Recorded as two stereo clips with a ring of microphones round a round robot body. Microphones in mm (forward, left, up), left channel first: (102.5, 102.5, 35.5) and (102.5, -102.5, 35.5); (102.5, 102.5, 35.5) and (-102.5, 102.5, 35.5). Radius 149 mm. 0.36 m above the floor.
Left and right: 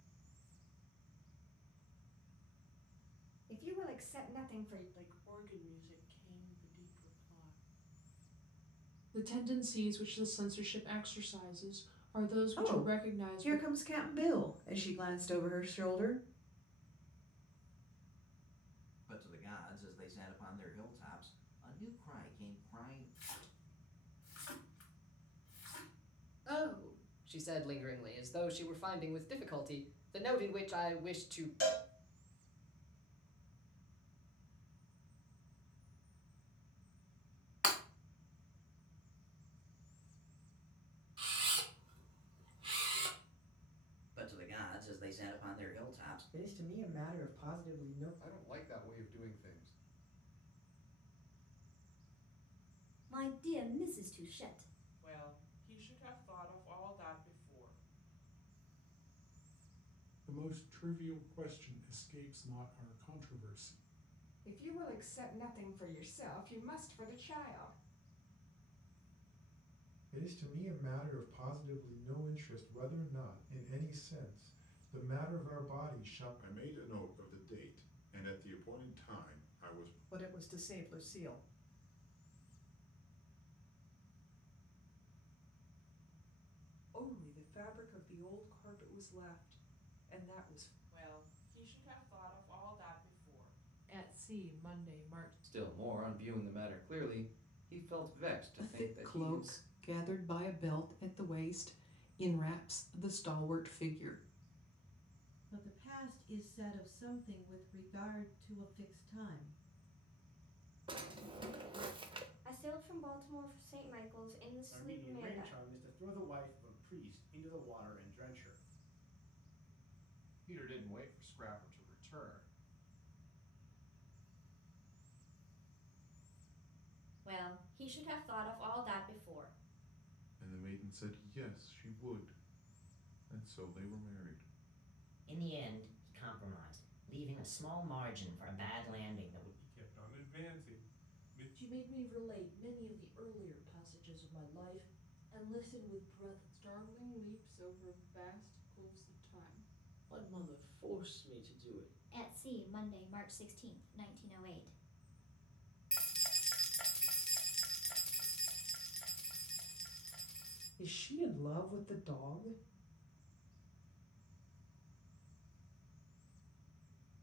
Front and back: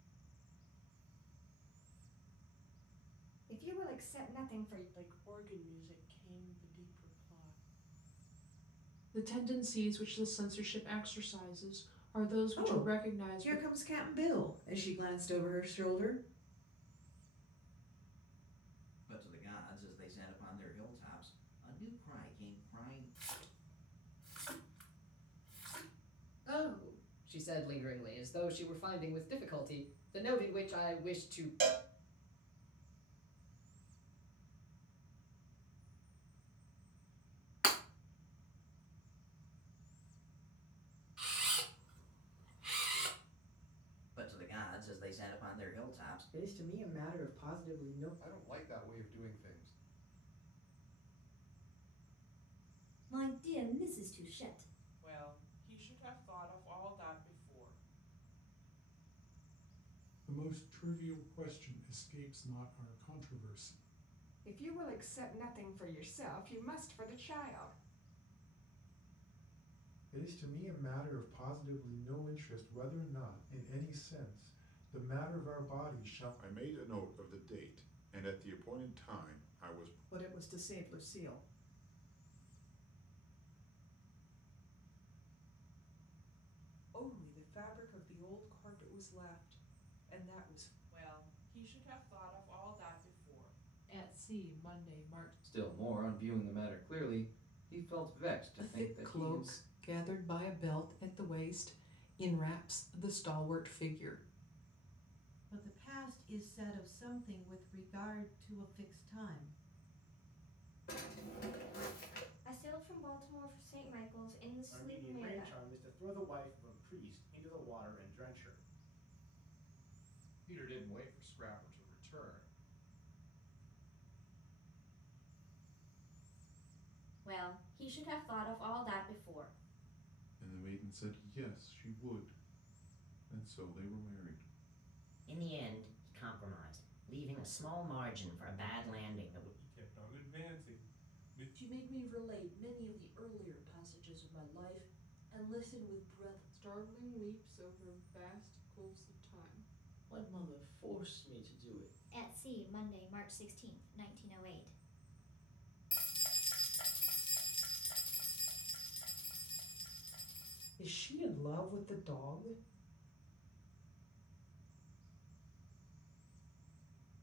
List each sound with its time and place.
3.5 s a woman speaking: 50° left, 1.0 m; by 4.8 s 65° right, 1.1 m
4.9 s a woman speaking: 80° left, 1.9 m
9.1 s a woman speaking: 75° right, 0.9 m
12.6 s a woman speaking: 5° left, 1.3 m
19.1 s a man speaking: 20° left, 2.0 m
23.1 s a splash: 90° left, 1.2 m
26.5 s a man speaking: straight ahead, 1.2 m
31.6 s a cowbell: 130° left, 0.9 m
37.6 s breaking glass: 40° left, 1.6 m
41.2 s a camera shutter: 100° right, 0.7 m
44.2 s a man speaking: 75° right, 1.3 m
46.3 s a man speaking: 135° right, 1.0 m
48.2 s a man speaking: 45° left, 1.6 m
53.1 s a woman speaking: 15° right, 1.4 m
55.0 s a woman speaking: 45° left, 1.6 m
60.3 s a man speaking: 25° right, 1.6 m
64.5 s a woman speaking: 75° left, 1.0 m
70.1 s a man speaking: 60° right, 1.8 m
76.4 s a man speaking: 95° left, 1.1 m
80.1 s a woman speaking: 10° left, 1.3 m
86.9 s a woman speaking: 50° left, 1.4 m
90.9 s a woman speaking: 150° right, 1.2 m
93.9 s a woman speaking: 15° right, 0.9 m
95.4 s a man speaking: 60° right, 1.0 m
98.6 s a woman speaking: 50° left, 1.0 m
105.5 s a woman speaking: 90° left, 1.8 m
110.9 s a drawer: 25° right, 0.6 m
112.5 s a woman speaking: 15° right, 1.5 m
114.7 s a man speaking: 125° right, 1.2 m
120.5 s a man speaking: 20° left, 2 m
127.2 s a woman speaking: 60° right, 1.0 m
130.4 s a man speaking: 10° right, 0.9 m
135.3 s a man speaking: 85° right, 1.4 m
139.6 s a man speaking: 60° left, 1.8 m
141.6 s a woman speaking: 165° left, 1.2 m
146.5 s a woman speaking: 100° left, 1.5 m
150.1 s a man speaking: 50° right, 1.5 m
152.1 s a woman speaking: 40° left, 1.0 m
155.9 s keys jangling: 10° left, 0.5 m
160.8 s a woman speaking: 50° left, 1.1 m